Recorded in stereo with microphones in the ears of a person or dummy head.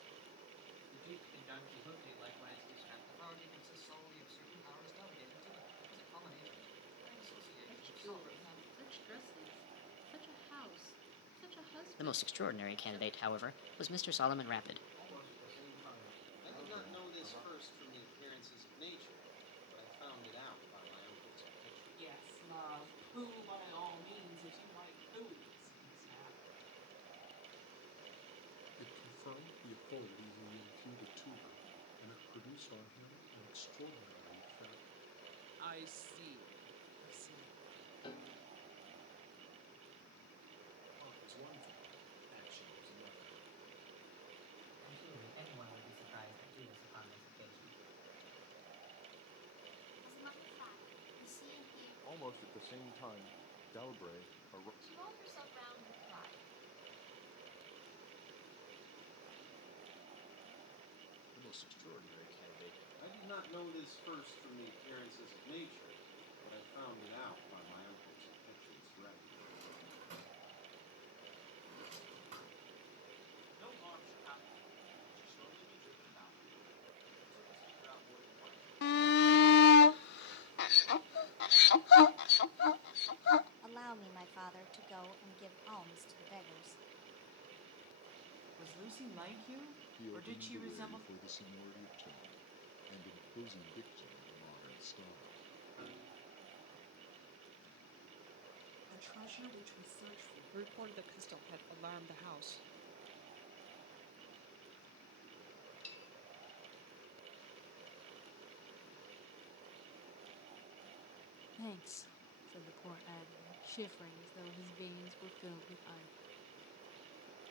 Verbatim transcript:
Indeed, in Don Quixote, likewise, each half authority consists solely of certain powers delegated to them as a combination and association of sovereigns. Such dresses, such a house, such a husband. The most extraordinary candidate, however, was Mister Solomon Rapid. I did not know this first from the appearances of nature, but I found it out by my uncle's picture. Yes, love, pooh by all means if you like poohies. It confirmed the authorities we imputed to her, and it produced on him an extraordinary effect. I see. I see. Talk is one thing, action is another. And surely anyone would be surprised at Judas upon this occasion. As a matter of fact, we see and hear. Almost at the same time, Galbraith arose. She rolled herself round and cried. The most extraordinary candidate. I did not know this first from the appearances of nature, but I found it out by my uncle's pictures ready. No harm should happen. She should only be driven about. It took us to figure out more than one. Allow me, my father, to go and give alms to the beggars. Was Lucy like you, he or did she resemble... for the seniority of tone and imposing diction of the modern style. The treasure which we searched for. The report of the pistol had alarmed the house. Thanks, said the poor admiral, shivering as though his veins were filled with ice.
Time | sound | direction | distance
0.9 | a man speaking | 10° right (ahead or behind) | 6.5 m
3.1 | a man speaking | 5° left (ahead or behind) | 4 m
7.7 | a woman speaking | 5° right (ahead or behind) | 3 m
12.0 | a man speaking | 65° left (ahead or behind) | 0.8 m
14.9 | a man speaking | 20° right (ahead or behind) | 4 m
16.4 | a man speaking | 30° left (ahead or behind) | 3.5 m
22.0 | a woman speaking | 30° right (ahead or behind) | 7 m
28.8 | a man speaking | 75° left (ahead or behind) | 2.5 m
35.6 | a woman speaking | 45° right (ahead or behind) | 0.6 m
38.0 | a piano | 30° left (ahead or behind) | 1.3 m
41.0 | a man speaking | 50° right (ahead or behind) | 2.5 m
44.8 | a man speaking | 25° right (ahead or behind) | 5 m
50.0 | a woman speaking | 85° left | 2.5 m
52.0 | a man speaking | 15° left (ahead or behind) | 0.9 m
54.8 | a woman speaking | centre (ahead or behind) | 7 m
61.4 | a man speaking | 30° left (ahead or behind) | 1.8 m
63.0 | a man speaking | 45° left (ahead or behind) | 2.5 m
69.3 | a drawer | 40° right (ahead or behind) | 3.5 m
73.6 | a man speaking | 10° right (ahead or behind) | 6.5 m
78.8 | a shout | 60° left (ahead or behind) | 0.5 m
83.6 | a woman speaking | centre (ahead or behind) | 0.8 m
88.6 | a woman speaking | 5° right (ahead or behind) | 2.0 m
90.0 | a man speaking | 35° left (ahead or behind) | 0.8 m
95.8 | a piano | 20° right (ahead or behind) | 5.5 m
98.9 | a woman speaking | 70° right (ahead or behind) | 2 m
100.5 | a woman speaking | 45° right (ahead or behind) | 0.7 m
105.8 | a bell | 10° left (ahead or behind) | 4 m
111.6 | a woman speaking | 15° left (ahead or behind) | 0.6 m